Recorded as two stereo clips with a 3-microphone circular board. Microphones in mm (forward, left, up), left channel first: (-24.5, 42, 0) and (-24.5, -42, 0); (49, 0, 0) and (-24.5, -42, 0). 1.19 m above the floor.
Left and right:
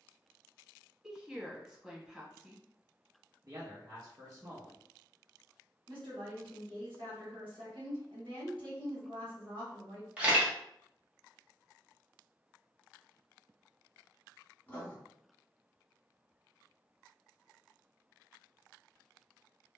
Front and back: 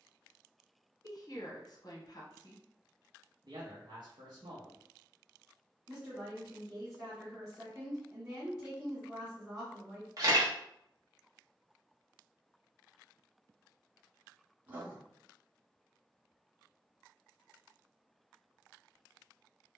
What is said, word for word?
Here!" exclaimed Patsy. The other asked for a small one. Mister Ludington gazed after her a second, and then, taking his glasses off and wiped...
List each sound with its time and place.
1.0 s a woman speaking: 5° right, 0.9 m
3.4 s a man speaking: 135° right, 0.6 m
5.9 s a woman speaking: 105° right, 1.0 m
10.2 s a camera shutter: 160° right, 0.8 m
14.7 s writing: 150° left, 1.2 m